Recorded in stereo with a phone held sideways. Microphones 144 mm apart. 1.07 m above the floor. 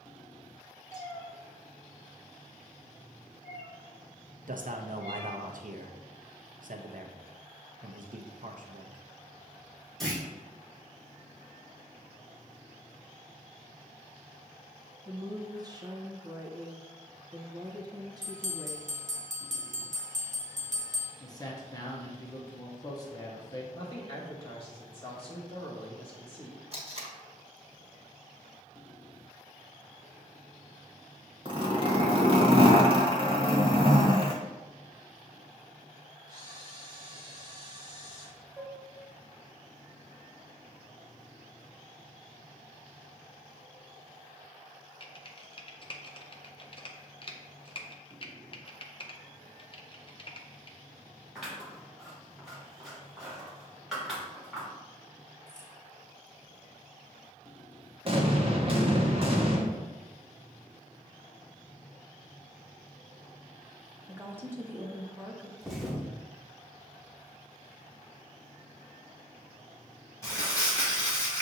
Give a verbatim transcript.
Dost thou know why thou art here? Said the bear, from his deep harsh voice. The moon was shining brightly, invited him to the way. He sat down and he looked more closely at her face. Nothing advertises itself so thoroughly as conceit. Got into the open park.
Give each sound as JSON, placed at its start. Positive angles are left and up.
{"t": 0.9, "sound": "a cat meowing", "side_deg": 20, "distance_m": 0.8}
{"t": 4.5, "sound": "a man speaking", "side_deg": -70, "distance_m": 0.6}
{"t": 10.0, "sound": "a clunk", "side_deg": 5, "distance_m": 1.7}
{"t": 15.1, "sound": "a woman speaking", "side_deg": -25, "distance_m": 0.7}
{"t": 18.2, "sound": "a bell", "side_deg": -60, "distance_m": 0.6}
{"t": 21.2, "sound": "a man speaking", "side_deg": 25, "distance_m": 0.7}
{"t": 23.7, "sound": "a man speaking", "side_deg": 25, "distance_m": 1.1}
{"t": 26.7, "sound": "tape being pulled", "side_deg": -45, "distance_m": 1.3}
{"t": 31.4, "sound": "a zipper", "side_deg": -40, "distance_m": 1.2}
{"t": 36.3, "sound": "a camera shutter", "side_deg": -30, "distance_m": 1.0}
{"t": 38.6, "sound": "dishes clattering", "side_deg": 0, "distance_m": 1.2}
{"t": 45.0, "sound": "typing on a keyboard", "side_deg": 40, "distance_m": 0.5}
{"t": 51.4, "sound": "scissors", "side_deg": 0, "distance_m": 1.8}
{"t": 55.5, "sound": "a crack", "side_deg": -55, "distance_m": 1.4}
{"t": 58.0, "sound": "an explosion", "side_deg": -40, "distance_m": 0.9}
{"t": 64.1, "sound": "a woman speaking", "side_deg": -15, "distance_m": 0.9}
{"t": 65.6, "sound": "a thud", "side_deg": 0, "distance_m": 1.0}
{"t": 70.2, "sound": "crumpling", "side_deg": 20, "distance_m": 2.0}